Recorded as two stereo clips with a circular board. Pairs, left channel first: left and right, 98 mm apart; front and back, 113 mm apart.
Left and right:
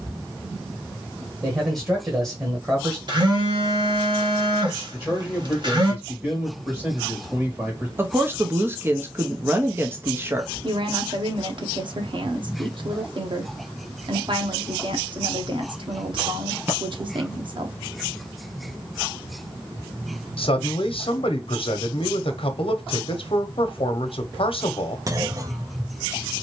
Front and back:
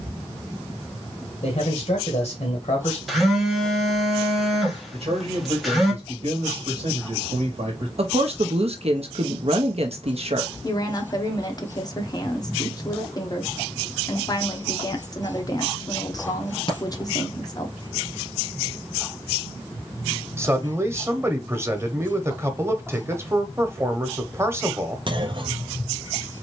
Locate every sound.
1.4 s a man speaking: 35° right, 1.4 m
3.1 s a phone buzzing: 90° right, 1.3 m
4.9 s a man speaking: 165° right, 1.5 m
8.0 s a woman speaking: 155° right, 0.7 m
10.6 s a woman speaking: 55° right, 1.1 m
16.7 s a dropped coin: 30° right, 2.5 m
20.4 s a man speaking: 115° left, 0.9 m
25.1 s a clunk: 140° right, 0.6 m